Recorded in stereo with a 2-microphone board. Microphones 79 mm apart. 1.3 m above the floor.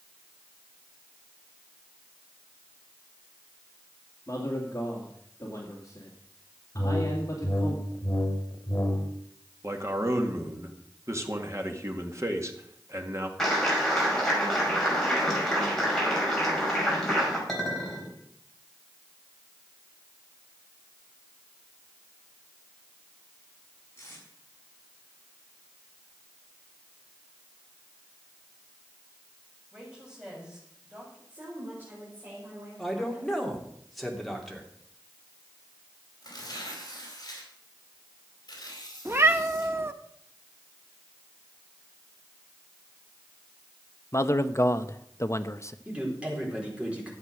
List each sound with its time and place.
4.3 s a man speaking: 45° left (ahead or behind), 2 m
6.8 s a whoosh: 45° left (ahead or behind), 1.3 m
9.6 s a man speaking: 40° right (ahead or behind), 1.8 m
13.4 s a clap: 5° left (ahead or behind), 5.5 m
17.5 s a clink: 5° left (ahead or behind), 4.5 m
24.0 s tape being pulled: 35° left (ahead or behind), 6.5 m
29.7 s a woman speaking: 10° right (ahead or behind), 7 m
31.3 s a woman speaking: 25° right (ahead or behind), 4.5 m
32.8 s a man speaking: centre (ahead or behind), 2.5 m
36.2 s tearing paper: 55° left (ahead or behind), 5 m
39.0 s a cat meowing: 30° right (ahead or behind), 0.7 m
44.1 s a man speaking: 40° left (ahead or behind), 0.8 m
45.9 s a man speaking: 15° right (ahead or behind), 4.5 m